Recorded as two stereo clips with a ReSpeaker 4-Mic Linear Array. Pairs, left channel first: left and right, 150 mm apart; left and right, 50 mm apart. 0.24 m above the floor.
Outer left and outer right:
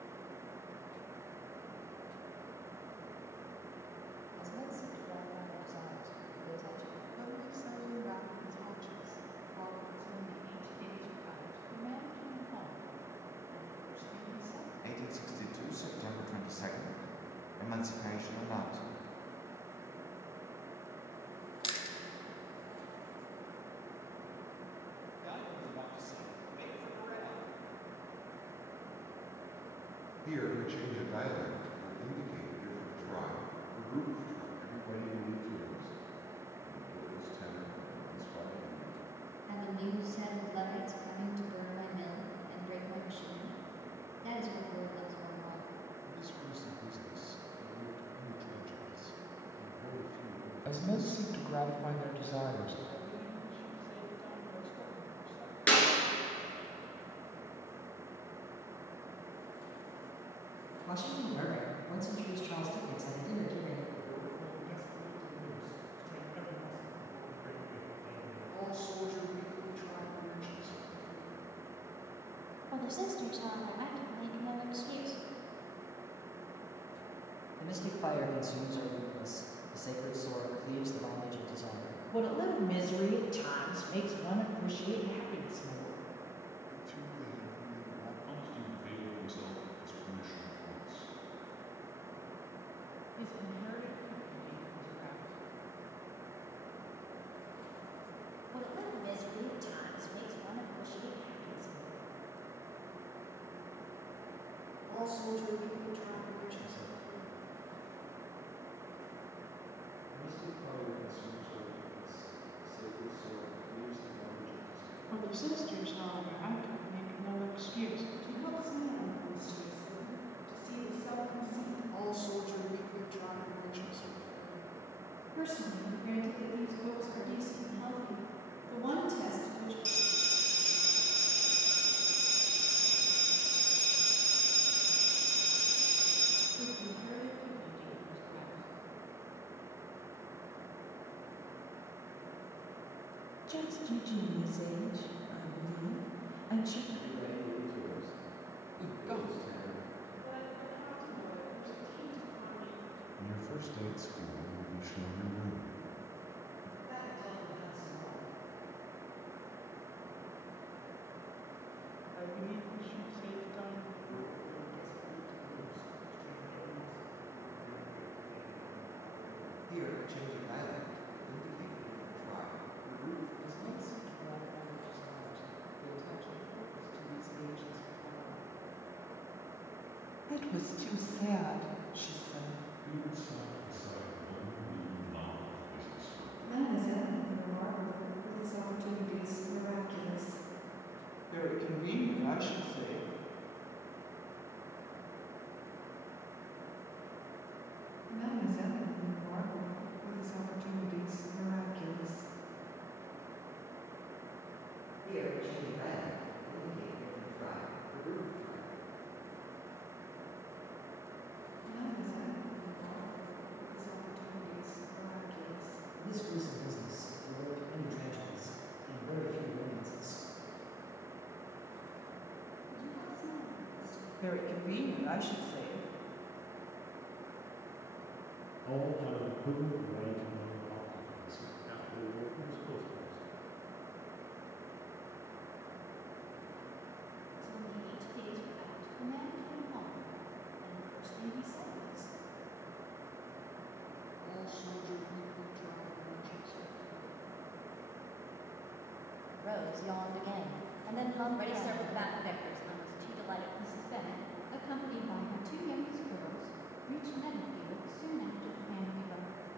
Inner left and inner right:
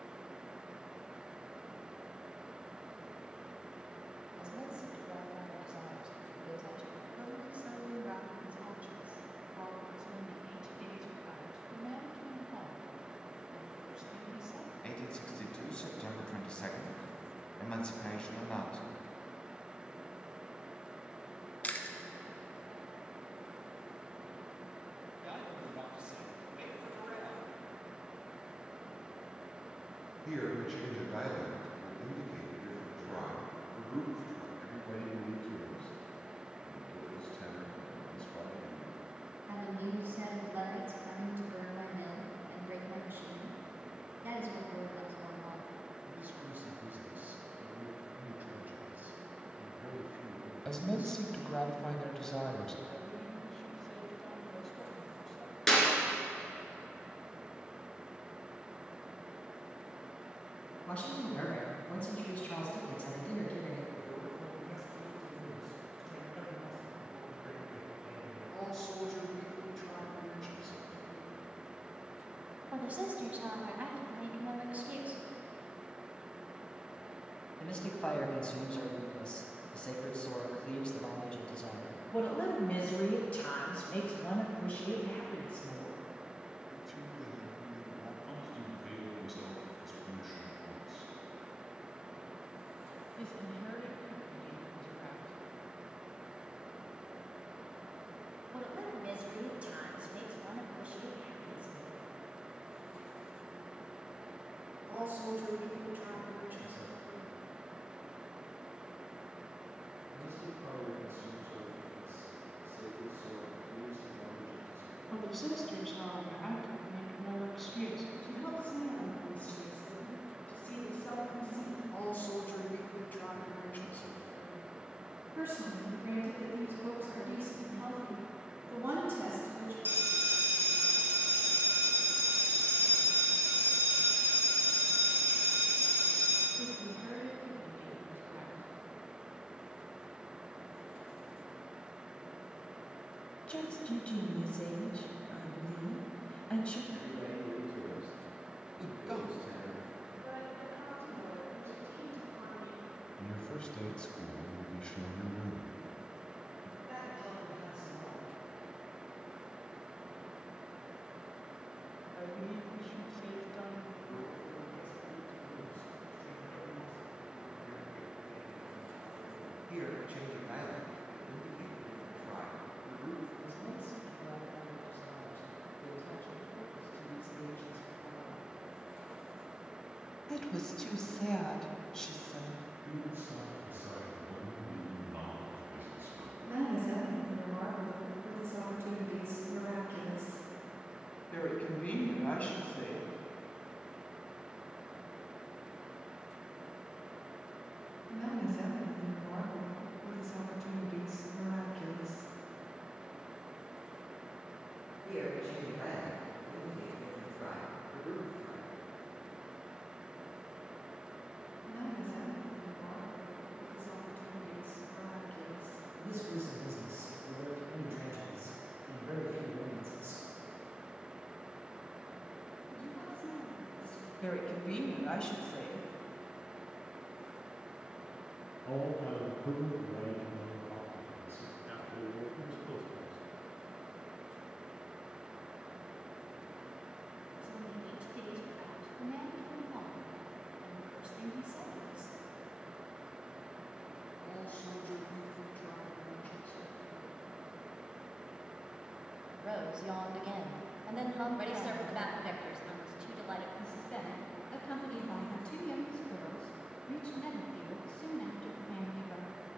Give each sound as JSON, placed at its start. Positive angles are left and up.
{"t": 4.4, "sound": "a woman speaking", "side_deg": -20, "distance_m": 1.4}
{"t": 7.2, "sound": "a woman speaking", "side_deg": -30, "distance_m": 1.1}
{"t": 10.0, "sound": "a woman speaking", "side_deg": -15, "distance_m": 1.1}
{"t": 14.8, "sound": "a man speaking", "side_deg": 20, "distance_m": 1.3}
{"t": 21.6, "sound": "chewing", "side_deg": 35, "distance_m": 0.6}
{"t": 25.2, "sound": "a man speaking", "side_deg": -25, "distance_m": 1.3}
{"t": 30.2, "sound": "a man speaking", "side_deg": 0, "distance_m": 1.5}
{"t": 34.6, "sound": "a man speaking", "side_deg": 25, "distance_m": 1.4}
{"t": 39.5, "sound": "a woman speaking", "side_deg": -50, "distance_m": 1.9}
{"t": 46.1, "sound": "a man speaking", "side_deg": -40, "distance_m": 1.2}
{"t": 50.6, "sound": "a woman speaking", "side_deg": 15, "distance_m": 1.0}
{"t": 52.9, "sound": "a woman speaking", "side_deg": 10, "distance_m": 1.5}
{"t": 55.7, "sound": "a clap", "side_deg": 10, "distance_m": 2.5}
{"t": 60.9, "sound": "a man speaking", "side_deg": 25, "distance_m": 2.0}
{"t": 63.9, "sound": "a man speaking", "side_deg": 0, "distance_m": 1.6}
{"t": 68.5, "sound": "a man speaking", "side_deg": 5, "distance_m": 3.5}
{"t": 72.7, "sound": "a woman speaking", "side_deg": -35, "distance_m": 1.2}
{"t": 77.6, "sound": "a man speaking", "side_deg": 25, "distance_m": 1.3}
{"t": 82.1, "sound": "a woman speaking", "side_deg": 30, "distance_m": 1.1}
{"t": 86.7, "sound": "a man speaking", "side_deg": -5, "distance_m": 1.0}
{"t": 88.2, "sound": "a man speaking", "side_deg": -5, "distance_m": 1.1}
{"t": 93.2, "sound": "a woman speaking", "side_deg": 20, "distance_m": 1.2}
{"t": 98.5, "sound": "a woman speaking", "side_deg": -30, "distance_m": 1.2}
{"t": 104.9, "sound": "a man speaking", "side_deg": -40, "distance_m": 2.5}
{"t": 110.1, "sound": "a man speaking", "side_deg": -65, "distance_m": 3.0}
{"t": 115.1, "sound": "a woman speaking", "side_deg": 5, "distance_m": 2.0}
{"t": 118.1, "sound": "a woman speaking", "side_deg": 35, "distance_m": 3.0}
{"t": 121.9, "sound": "a man speaking", "side_deg": 40, "distance_m": 1.8}
{"t": 125.3, "sound": "a woman speaking", "side_deg": -50, "distance_m": 2.5}
{"t": 129.8, "sound": "a bell", "side_deg": -60, "distance_m": 1.5}
{"t": 136.6, "sound": "a woman speaking", "side_deg": -50, "distance_m": 2.0}
{"t": 143.5, "sound": "a woman speaking", "side_deg": 25, "distance_m": 1.4}
{"t": 146.9, "sound": "a man speaking", "side_deg": -25, "distance_m": 3.5}
{"t": 148.8, "sound": "a man speaking", "side_deg": -10, "distance_m": 1.0}
{"t": 150.2, "sound": "a woman speaking", "side_deg": -65, "distance_m": 3.0}
{"t": 153.2, "sound": "a man speaking", "side_deg": 25, "distance_m": 1.0}
{"t": 156.8, "sound": "a man speaking", "side_deg": -25, "distance_m": 1.6}
{"t": 162.2, "sound": "a woman speaking", "side_deg": 5, "distance_m": 1.1}
{"t": 163.9, "sound": "a man speaking", "side_deg": 45, "distance_m": 2.5}
{"t": 169.7, "sound": "a man speaking", "side_deg": -30, "distance_m": 1.7}
{"t": 173.4, "sound": "a woman speaking", "side_deg": 45, "distance_m": 3.0}
{"t": 180.3, "sound": "a woman speaking", "side_deg": 15, "distance_m": 1.1}
{"t": 182.8, "sound": "a man speaking", "side_deg": -50, "distance_m": 2.5}
{"t": 186.4, "sound": "a woman speaking", "side_deg": -65, "distance_m": 3.5}
{"t": 191.3, "sound": "a woman speaking", "side_deg": 35, "distance_m": 1.6}
{"t": 198.1, "sound": "a woman speaking", "side_deg": 5, "distance_m": 1.7}
{"t": 205.1, "sound": "a man speaking", "side_deg": 5, "distance_m": 3.5}
{"t": 211.6, "sound": "a woman speaking", "side_deg": 45, "distance_m": 2.5}
{"t": 216.0, "sound": "a man speaking", "side_deg": -60, "distance_m": 3.0}
{"t": 222.7, "sound": "a woman speaking", "side_deg": 30, "distance_m": 2.5}
{"t": 224.2, "sound": "a woman speaking", "side_deg": 20, "distance_m": 1.0}
{"t": 228.7, "sound": "a man speaking", "side_deg": 45, "distance_m": 1.6}
{"t": 231.7, "sound": "a man speaking", "side_deg": -20, "distance_m": 2.0}
{"t": 237.4, "sound": "a woman speaking", "side_deg": -30, "distance_m": 1.2}
{"t": 244.2, "sound": "a man speaking", "side_deg": 40, "distance_m": 2.0}
{"t": 249.4, "sound": "a woman speaking", "side_deg": -20, "distance_m": 1.0}
{"t": 251.4, "sound": "a woman speaking", "side_deg": -20, "distance_m": 1.1}
{"t": 253.6, "sound": "a woman speaking", "side_deg": 25, "distance_m": 1.0}